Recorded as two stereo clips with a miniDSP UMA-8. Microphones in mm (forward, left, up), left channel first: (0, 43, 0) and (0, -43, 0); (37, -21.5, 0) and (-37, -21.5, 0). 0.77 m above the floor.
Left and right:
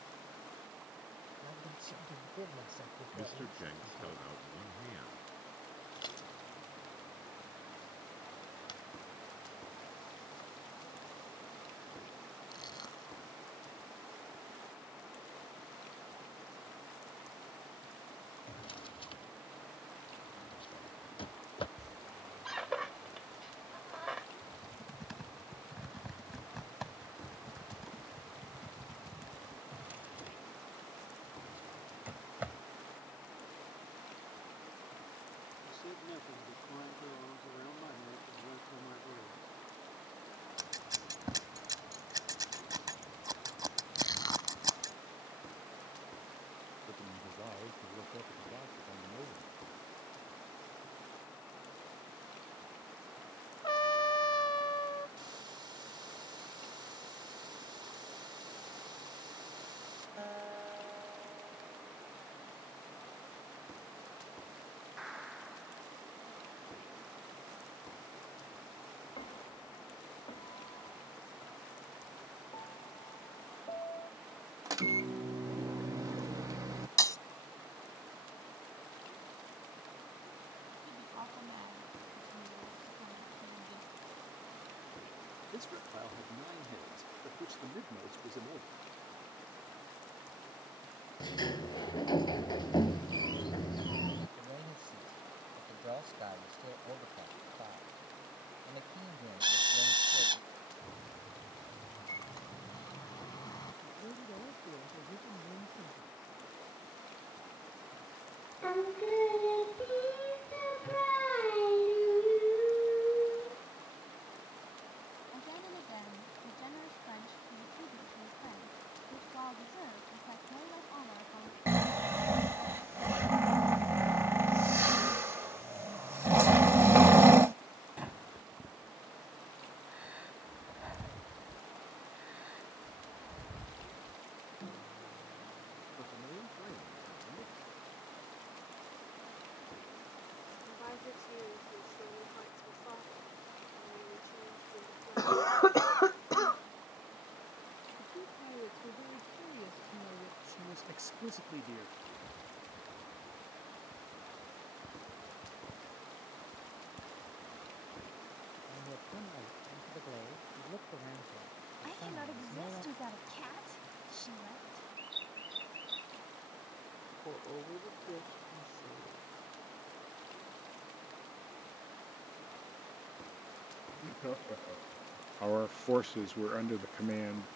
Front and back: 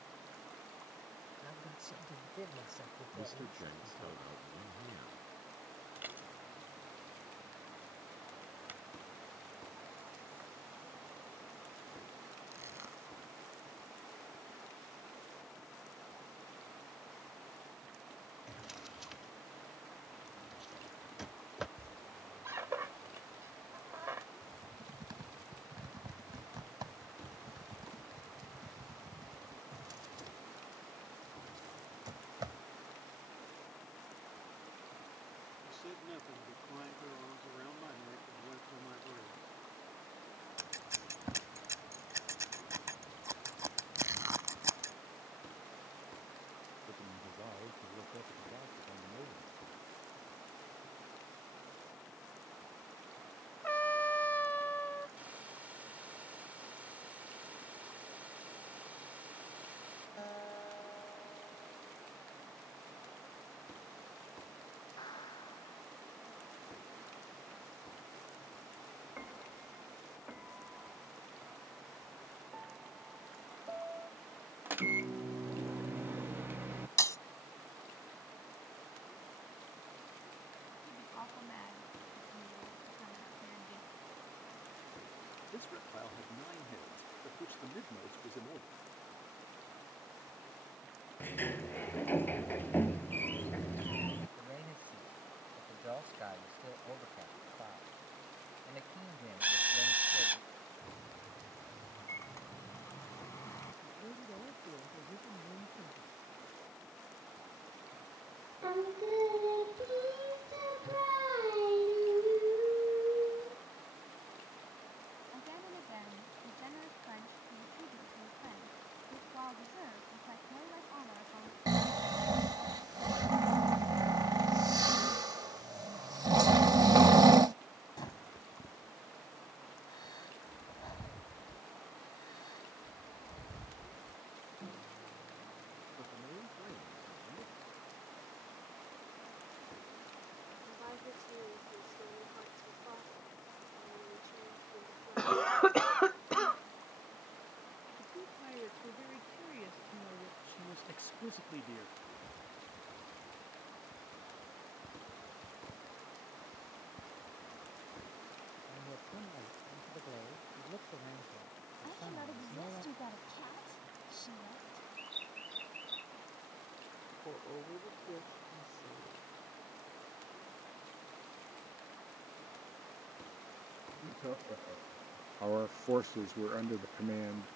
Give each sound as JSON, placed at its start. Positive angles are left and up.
{"t": 1.4, "sound": "a man speaking", "azimuth_deg": -100}
{"t": 3.1, "sound": "a man speaking", "azimuth_deg": -165}
{"t": 6.0, "sound": "dishes clattering", "azimuth_deg": 115}
{"t": 12.5, "sound": "crushing", "azimuth_deg": 125}
{"t": 18.5, "sound": "a drawer", "azimuth_deg": 95}
{"t": 21.8, "sound": "a squeak", "azimuth_deg": -170}
{"t": 24.4, "sound": "typing on a keyboard", "azimuth_deg": 180}
{"t": 29.7, "sound": "a drawer", "azimuth_deg": -160}
{"t": 35.6, "sound": "a man speaking", "azimuth_deg": 90}
{"t": 40.6, "sound": "scissors", "azimuth_deg": -130}
{"t": 44.0, "sound": "crushing", "azimuth_deg": 130}
{"t": 46.9, "sound": "a man speaking", "azimuth_deg": -160}
{"t": 53.6, "sound": "a trumpet", "azimuth_deg": 65}
{"t": 55.2, "sound": "a hiss", "azimuth_deg": -115}
{"t": 60.2, "sound": "a guitar", "azimuth_deg": -30}
{"t": 65.0, "sound": "a gunshot", "azimuth_deg": -5}
{"t": 69.2, "sound": "a piano", "azimuth_deg": 110}
{"t": 74.7, "sound": "a microwave", "azimuth_deg": -125}
{"t": 77.0, "sound": "breaking glass", "azimuth_deg": 40}
{"t": 80.8, "sound": "a woman speaking", "azimuth_deg": -65}
{"t": 85.5, "sound": "a man speaking", "azimuth_deg": -60}
{"t": 91.2, "sound": "a sliding door", "azimuth_deg": 60}
{"t": 94.4, "sound": "a man speaking", "azimuth_deg": -110}
{"t": 99.4, "sound": "a drill", "azimuth_deg": -110}
{"t": 100.8, "sound": "a microwave", "azimuth_deg": 50}
{"t": 103.8, "sound": "a woman speaking", "azimuth_deg": 60}
{"t": 108.6, "sound": "singing", "azimuth_deg": 160}
{"t": 115.3, "sound": "a woman speaking", "azimuth_deg": 130}
{"t": 121.7, "sound": "snoring", "azimuth_deg": -150}
{"t": 128.0, "sound": "breathing", "azimuth_deg": -15}
{"t": 134.6, "sound": "a microwave", "azimuth_deg": 105}
{"t": 136.0, "sound": "a man speaking", "azimuth_deg": 145}
{"t": 140.7, "sound": "a woman speaking", "azimuth_deg": 145}
{"t": 145.2, "sound": "a cough", "azimuth_deg": 70}
{"t": 148.0, "sound": "a woman speaking", "azimuth_deg": 105}
{"t": 150.4, "sound": "a man speaking", "azimuth_deg": -55}
{"t": 152.0, "sound": "writing", "azimuth_deg": 10}
{"t": 158.7, "sound": "a man speaking", "azimuth_deg": 35}
{"t": 161.8, "sound": "a woman speaking", "azimuth_deg": 10}
{"t": 165.0, "sound": "a bird", "azimuth_deg": -75}
{"t": 167.2, "sound": "a woman speaking", "azimuth_deg": 35}
{"t": 173.9, "sound": "laughter", "azimuth_deg": 155}
{"t": 175.4, "sound": "a man speaking", "azimuth_deg": 180}